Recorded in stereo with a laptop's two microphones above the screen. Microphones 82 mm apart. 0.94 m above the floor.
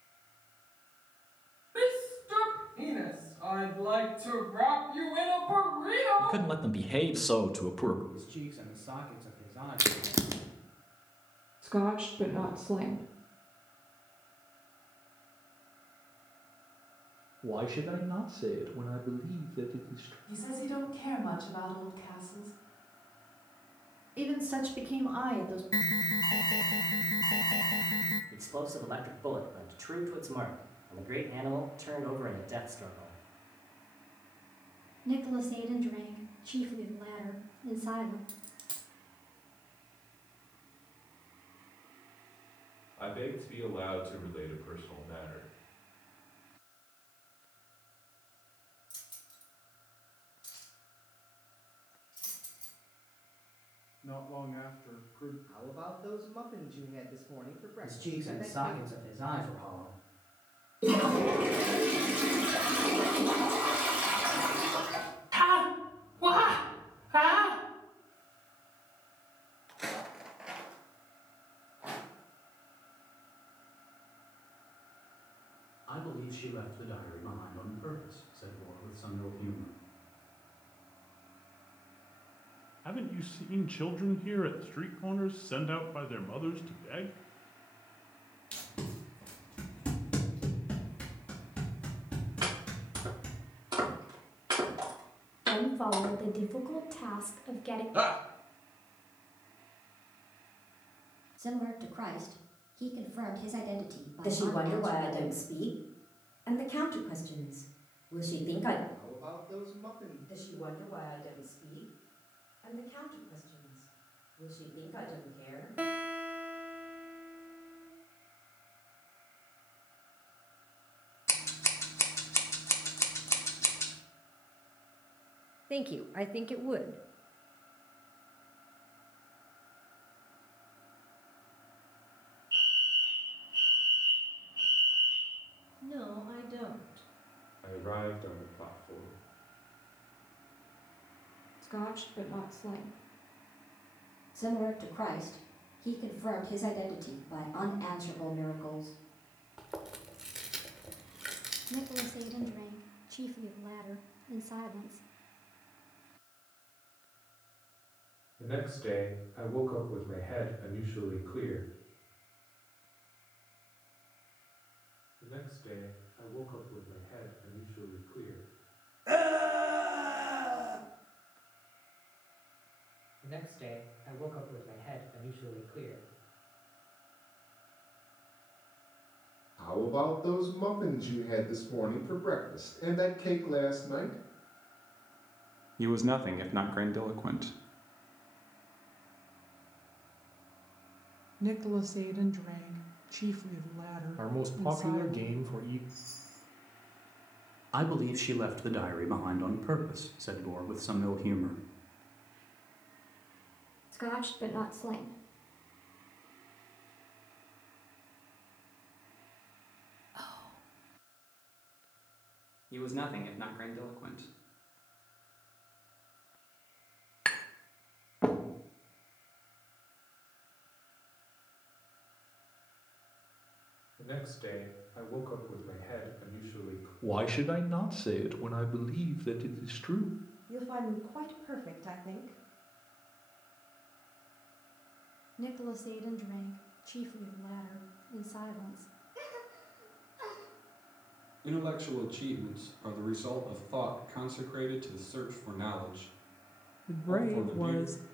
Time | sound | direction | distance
1.8 | a shout | 25° right (ahead or behind) | 3.5 m
6.2 | a man speaking | 5° left (ahead or behind) | 1.1 m
8.1 | a man speaking | 75° right (ahead or behind) | 1.3 m
9.8 | a crack | 40° right (ahead or behind) | 0.6 m
11.6 | a woman speaking | 15° right (ahead or behind) | 0.7 m
17.4 | a man speaking | 50° right (ahead or behind) | 0.7 m
20.3 | a woman speaking | 85° left | 5 m
24.2 | a woman speaking | 20° right (ahead or behind) | 2.5 m
25.7 | an alarm | 55° left (ahead or behind) | 0.5 m
28.3 | a man speaking | 40° right (ahead or behind) | 2.0 m
35.0 | a woman speaking | 75° right (ahead or behind) | 3 m
38.3 | a dropped coin | 70° right (ahead or behind) | 0.9 m
43.0 | a man speaking | 20° left (ahead or behind) | 3 m
48.9 | keys jangling | 85° left | 3.5 m
54.0 | a man speaking | 75° left (ahead or behind) | 3 m
55.5 | a man speaking | 10° right (ahead or behind) | 0.9 m
57.8 | a man speaking | 50° right (ahead or behind) | 4 m
60.8 | a toilet flushing | 25° right (ahead or behind) | 1.5 m
65.3 | a scream | 55° right (ahead or behind) | 3 m
69.7 | footsteps | centre (ahead or behind) | 0.9 m
75.9 | a man speaking | 80° left | 5 m
82.8 | a man speaking | 15° left (ahead or behind) | 0.6 m
88.5 | tape being pulled | 15° left (ahead or behind) | 2.0 m
92.4 | chopping | 70° right (ahead or behind) | 2.5 m
95.5 | a woman speaking | 10° left (ahead or behind) | 1.3 m
97.9 | a shout | 20° right (ahead or behind) | 0.9 m
101.4 | a woman speaking | 50° right (ahead or behind) | 2.5 m
104.2 | a woman speaking | 40° left (ahead or behind) | 1.9 m
108.9 | a man speaking | 45° right (ahead or behind) | 3 m
110.3 | a woman speaking | 40° left (ahead or behind) | 5 m
115.8 | a guitar | 25° right (ahead or behind) | 1.1 m
121.3 | scissors | 35° left (ahead or behind) | 1.2 m
125.7 | a woman speaking | 15° right (ahead or behind) | 0.7 m
132.5 | a fire alarm | 60° right (ahead or behind) | 2.5 m
135.8 | a woman speaking | 55° right (ahead or behind) | 2 m
137.6 | a man speaking | 65° left (ahead or behind) | 2 m
141.6 | a woman speaking | 40° left (ahead or behind) | 1.0 m
144.3 | a woman speaking | 45° left (ahead or behind) | 2.0 m
149.6 | chewing | 5° right (ahead or behind) | 0.8 m
151.7 | a woman speaking | 45° right (ahead or behind) | 0.8 m
158.4 | a man speaking | 5° left (ahead or behind) | 2.5 m
165.2 | a man speaking | 70° left (ahead or behind) | 3 m
169.1 | a shout | 50° right (ahead or behind) | 1.9 m
173.2 | a man speaking | 20° right (ahead or behind) | 2.5 m
179.6 | a man speaking | 65° left (ahead or behind) | 4 m
185.8 | a man speaking | 45° right (ahead or behind) | 0.5 m
191.4 | a woman speaking | 45° right (ahead or behind) | 0.6 m
194.2 | a man speaking | 50° right (ahead or behind) | 0.7 m
195.9 | a chime | 35° left (ahead or behind) | 3 m
197.7 | a man speaking | 40° right (ahead or behind) | 0.8 m
203.9 | a woman speaking | 25° left (ahead or behind) | 1.2 m
210.2 | whispering | 45° right (ahead or behind) | 0.7 m
212.7 | a man speaking | 30° left (ahead or behind) | 1.3 m
217.2 | tapping | 15° left (ahead or behind) | 0.7 m
224.0 | a man speaking | 70° left (ahead or behind) | 3 m
227.0 | a man speaking | 10° left (ahead or behind) | 1.3 m
230.5 | a woman speaking | 45° right (ahead or behind) | 1.2 m
235.4 | a woman speaking | 45° left (ahead or behind) | 1.0 m
239.2 | a gasp | 50° right (ahead or behind) | 2.5 m
241.4 | a man speaking | 70° right (ahead or behind) | 1.9 m
246.9 | a woman speaking | 30° left (ahead or behind) | 0.6 m